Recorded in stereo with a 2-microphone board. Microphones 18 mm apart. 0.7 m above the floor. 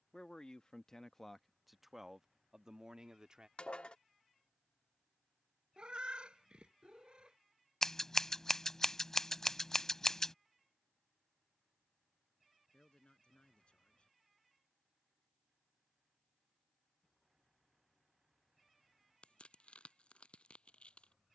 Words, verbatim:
Where were you from ten o'clock to twelve of the morning of the tra- Carol did not deny the charge.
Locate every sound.
0.1 s a man speaking: 45° left (ahead or behind); by 3.5 s 45° right (ahead or behind)
3.6 s dishes clattering: 65° left (ahead or behind)
5.8 s a cat meowing: 55° right (ahead or behind)
7.8 s scissors: 30° left (ahead or behind)
12.7 s a man speaking: 65° left (ahead or behind)
19.2 s a crack: 80° left